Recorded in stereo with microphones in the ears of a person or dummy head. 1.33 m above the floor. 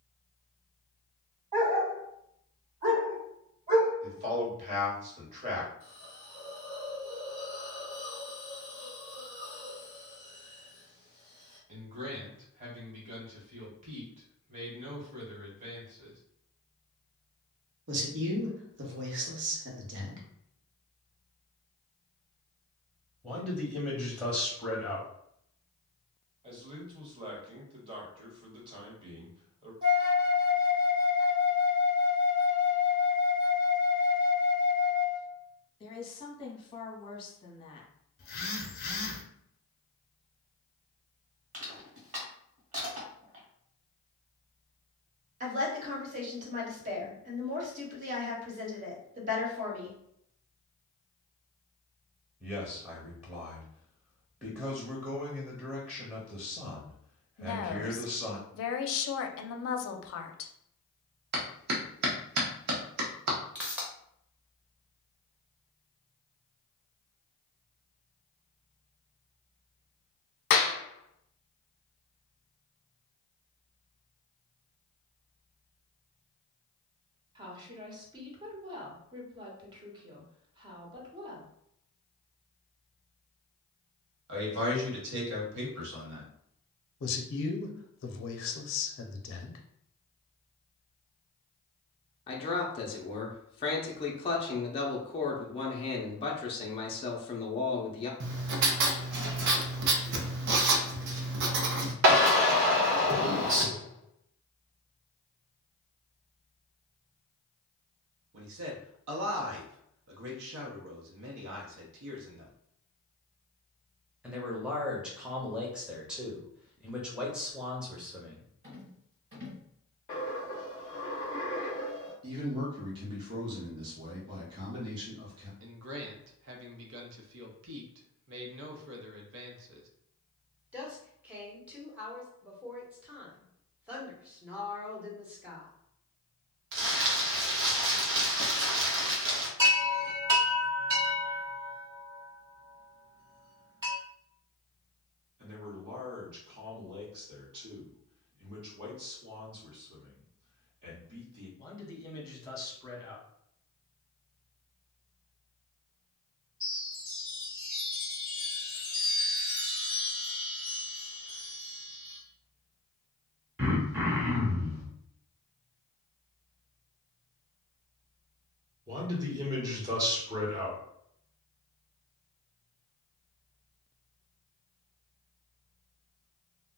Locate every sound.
1.5 s a dog barking: 30° right (ahead or behind), 1.4 m; by 3.9 s 35° right (ahead or behind), 1.4 m
4.0 s a man speaking: 45° right (ahead or behind), 1.2 m
5.8 s a hiss: 35° right (ahead or behind), 1.4 m
11.7 s a man speaking: 40° right (ahead or behind), 1.0 m
17.9 s a man speaking: 60° right (ahead or behind), 0.9 m
23.2 s a man speaking: 5° right (ahead or behind), 0.7 m
26.4 s a man speaking: 30° right (ahead or behind), 1.1 m
29.8 s a flute: 30° right (ahead or behind), 1.0 m
35.8 s a woman speaking: 30° left (ahead or behind), 0.9 m
38.2 s a phone buzzing: 40° left (ahead or behind), 0.6 m
41.5 s crushing: 40° right (ahead or behind), 1.0 m
45.4 s a woman speaking: 45° right (ahead or behind), 1.2 m
52.4 s a man speaking: 10° right (ahead or behind), 0.7 m
57.4 s a woman speaking: 75° left (ahead or behind), 0.6 m
61.3 s a clap: 60° right (ahead or behind), 0.7 m
63.5 s a pop: 10° right (ahead or behind), 0.6 m
70.5 s a clap: 55° left (ahead or behind), 0.8 m
77.3 s a woman speaking: 25° right (ahead or behind), 0.9 m
84.3 s a man speaking: 65° right (ahead or behind), 1.3 m
87.0 s a man speaking: 65° left (ahead or behind), 0.6 m
92.3 s a man speaking: 25° left (ahead or behind), 0.5 m
98.2 s writing: 65° right (ahead or behind), 0.5 m
102.0 s a drill: 60° right (ahead or behind), 0.9 m
108.3 s a man speaking: 80° right, 0.6 m
114.2 s a man speaking: 5° right (ahead or behind), 0.6 m
118.6 s a rattle: 35° right (ahead or behind), 1.4 m
120.1 s a dropped coin: 25° left (ahead or behind), 0.7 m
122.2 s a man speaking: 25° right (ahead or behind), 0.7 m
125.6 s a man speaking: 70° right (ahead or behind), 0.7 m
130.7 s a woman speaking: 10° right (ahead or behind), 0.9 m
136.7 s crumpling: 70° right (ahead or behind), 0.9 m
139.6 s a chime: 20° right (ahead or behind), 0.8 m
145.4 s a man speaking: 50° right (ahead or behind), 1.0 m
151.6 s a man speaking: 20° left (ahead or behind), 1.0 m
156.6 s a chime: 25° right (ahead or behind), 0.9 m
163.6 s throat clearing: 15° right (ahead or behind), 0.6 m
168.9 s a man speaking: 20° right (ahead or behind), 1.0 m